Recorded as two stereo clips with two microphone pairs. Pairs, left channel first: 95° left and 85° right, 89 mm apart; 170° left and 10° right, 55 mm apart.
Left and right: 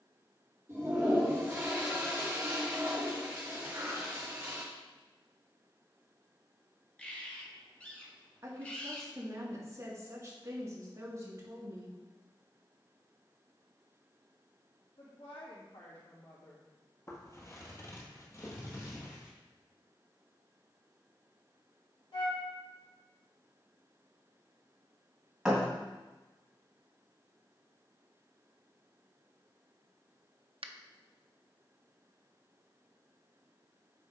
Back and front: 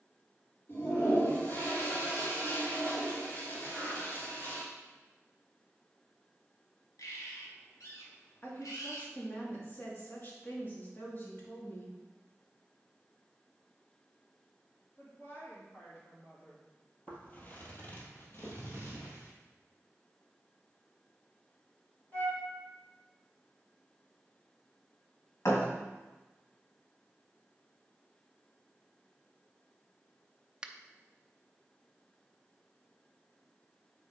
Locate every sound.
0.7 s a toilet flushing: 145° right, 4 m
3.6 s a zipper: 145° right, 3.5 m
7.0 s a bird: 170° left, 1.5 m
8.4 s a woman speaking: 140° right, 2.5 m
15.0 s a woman speaking: 120° left, 2.5 m
17.1 s footsteps: 135° left, 1.6 m; by 19.3 s 145° left, 2.5 m
22.1 s a flute: 115° left, 2.0 m
25.4 s a thud: 165° right, 3 m
30.6 s a finger snap: 85° right, 0.5 m